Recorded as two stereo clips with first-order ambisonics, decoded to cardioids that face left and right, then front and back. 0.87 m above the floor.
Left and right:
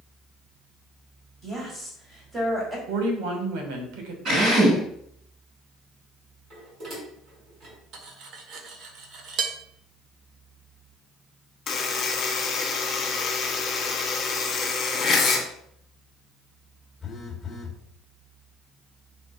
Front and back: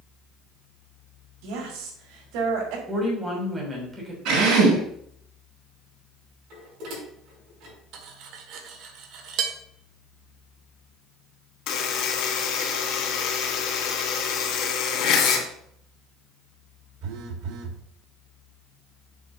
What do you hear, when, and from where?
1.4 s a woman speaking: 170° right, 4.5 m
2.9 s a woman speaking: 100° right, 3 m
4.2 s a drill: 145° right, 5.5 m
6.5 s dishes clattering: 145° right, 5.5 m
7.9 s cutlery clinking: 140° right, 1.4 m
11.7 s a buzzer: 30° left, 2 m
17.0 s a phone buzzing: 165° left, 1.3 m